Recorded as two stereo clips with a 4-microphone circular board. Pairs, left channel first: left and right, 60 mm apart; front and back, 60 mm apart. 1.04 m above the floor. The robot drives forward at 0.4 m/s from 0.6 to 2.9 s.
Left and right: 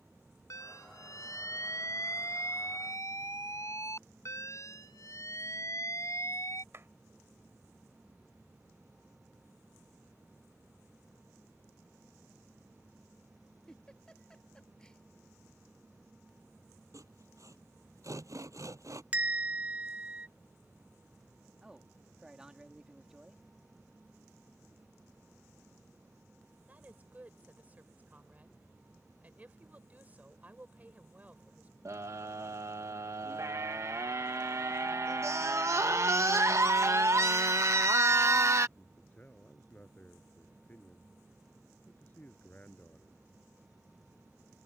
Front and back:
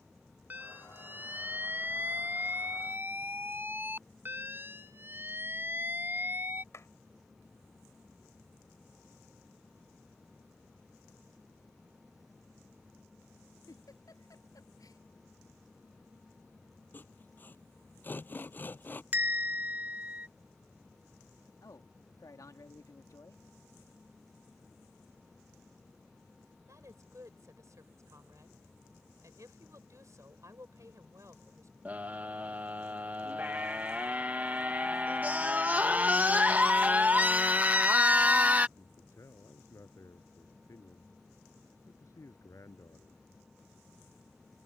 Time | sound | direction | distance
0.5 | an alarm | 120° left | ?
6.7 | a clap | 40° right | ?
13.7 | a giggle | 15° left | ?
16.9 | sawing | 60° right | ?
19.1 | a bell | 140° right | ?
21.6 | a man speaking | 10° right | ?
26.7 | a woman speaking | 150° right | ?
31.9 | a scream | 120° right | ?
38.8 | a man speaking | 30° left | ?